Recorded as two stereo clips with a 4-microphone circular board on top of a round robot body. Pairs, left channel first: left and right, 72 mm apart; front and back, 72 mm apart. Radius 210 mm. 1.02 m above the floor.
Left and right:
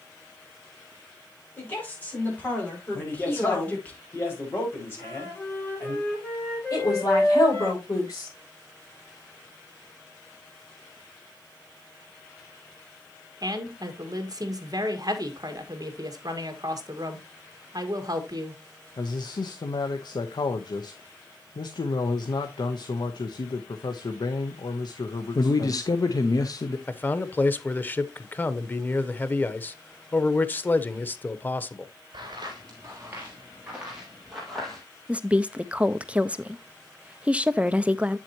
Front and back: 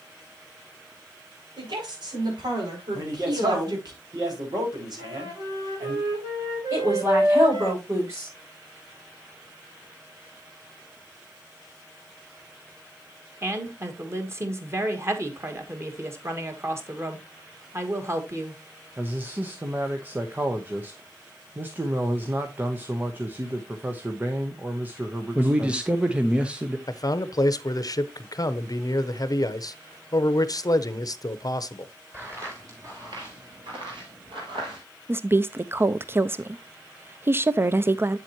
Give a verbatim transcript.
The guests in the parlor heard When he gets home, after... he has the rope in his hand, and... It was like hell broke loose. And, as the lid seems very heavy, cried Epimetheus, running across the room, I will help you. As a systematic psychologist, Mister Mill has not done so much as either Professor Bain or Mister Herbert When Spencer. We discovered him yesterday... I found a place where the ship could come and be near the heavy ice, over which sledging is still possible. This beastly cold kills me. He shivered as he glanced...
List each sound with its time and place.
1.6 s a woman speaking: 160° left, 6 m
2.9 s a man speaking: 150° left, 5.5 m
5.0 s a flute: 155° left, 3 m
6.7 s a woman speaking: 135° left, 6 m
13.4 s a woman speaking: 125° right, 2.0 m
19.0 s a man speaking: 115° left, 1.0 m
25.4 s a man speaking: 105° left, 1.2 m
26.9 s a man speaking: 25° left, 1.0 m
32.1 s footsteps: 115° right, 1.6 m; by 34.8 s 175° left, 3 m
35.1 s a woman speaking: 150° right, 0.7 m